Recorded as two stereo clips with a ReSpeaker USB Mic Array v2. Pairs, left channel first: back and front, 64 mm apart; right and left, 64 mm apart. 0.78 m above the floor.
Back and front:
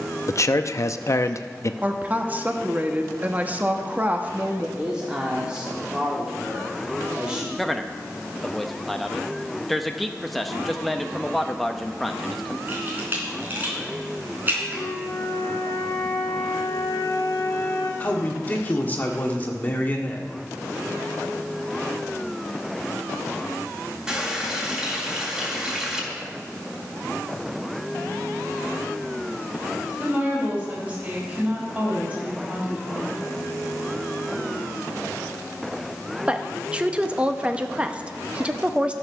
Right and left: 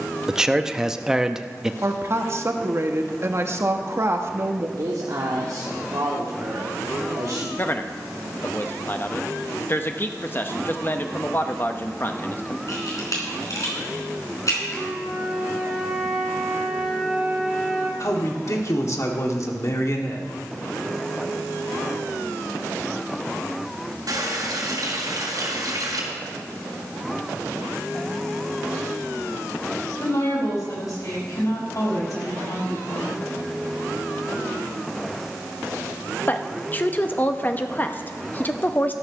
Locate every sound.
0.3 s a man speaking: 170° left, 0.5 m
1.8 s a woman speaking: 60° left, 1.0 m
4.8 s a man speaking: 70° left, 1.4 m
7.6 s a man speaking: 90° right, 0.6 m
12.7 s a camera shutter: 60° right, 3.5 m
14.7 s a flute: straight behind, 1.7 m
18.0 s a man speaking: 120° right, 1.6 m
24.1 s a running tap: 80° left, 3 m
30.0 s a woman speaking: 70° right, 5 m
36.3 s a woman speaking: 55° right, 0.7 m